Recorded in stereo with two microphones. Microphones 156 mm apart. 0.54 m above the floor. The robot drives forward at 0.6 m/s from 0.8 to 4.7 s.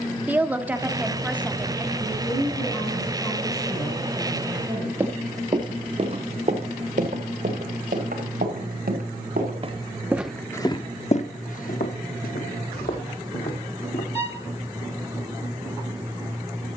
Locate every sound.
0.3 s a woman speaking: 10° right (ahead or behind), 1.0 m; by 1.9 s 5° right (ahead or behind), 1.4 m
2.0 s a woman speaking: 20° left (ahead or behind), 4.5 m; by 4.9 s 15° left (ahead or behind), 6 m
5.0 s running footsteps: 15° right (ahead or behind), 1.2 m; by 9.5 s 65° right (ahead or behind), 3.5 m
9.6 s footsteps: 40° right (ahead or behind), 0.6 m; by 14.0 s 75° left (ahead or behind), 2.5 m
14.1 s a violin: 40° left (ahead or behind), 1.7 m